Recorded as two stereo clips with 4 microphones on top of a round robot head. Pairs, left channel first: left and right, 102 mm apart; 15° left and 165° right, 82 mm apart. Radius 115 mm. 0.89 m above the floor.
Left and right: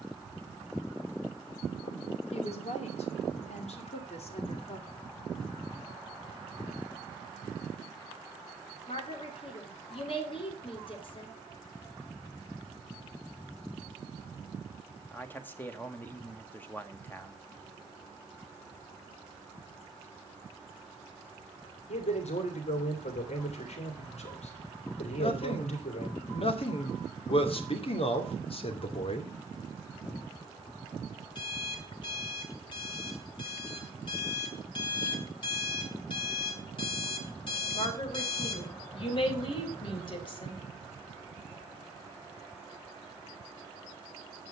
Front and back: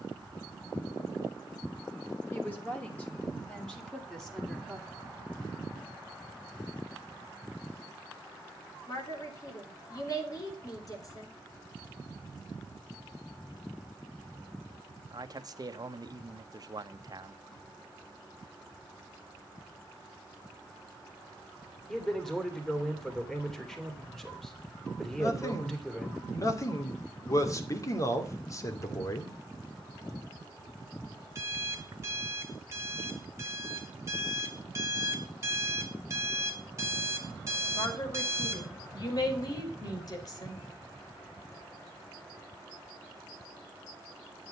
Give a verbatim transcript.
He was writing to it, and she put this under cover. Margaret repeated, "You may leave me, Dixon." I can't stay at home in the evening if there's one in town. He had been exhorted to go in for the amateur championships, but he had nothing, no particular ambition. Nothing worth speaking of, said the boy. Margaret repeated, "You may leave me, Dixon."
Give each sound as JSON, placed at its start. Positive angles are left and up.
{"t": 2.3, "sound": "a woman speaking", "azimuth_deg": 85, "distance_m": 3.5}
{"t": 8.9, "sound": "a woman speaking", "azimuth_deg": 60, "distance_m": 4.5}
{"t": 15.1, "sound": "a man speaking", "azimuth_deg": 160, "distance_m": 1.3}
{"t": 21.9, "sound": "a man speaking", "azimuth_deg": 100, "distance_m": 3.0}
{"t": 25.2, "sound": "a man speaking", "azimuth_deg": 65, "distance_m": 2.5}
{"t": 31.4, "sound": "an alarm clock", "azimuth_deg": 140, "distance_m": 2.0}
{"t": 37.7, "sound": "a woman speaking", "azimuth_deg": 55, "distance_m": 4.5}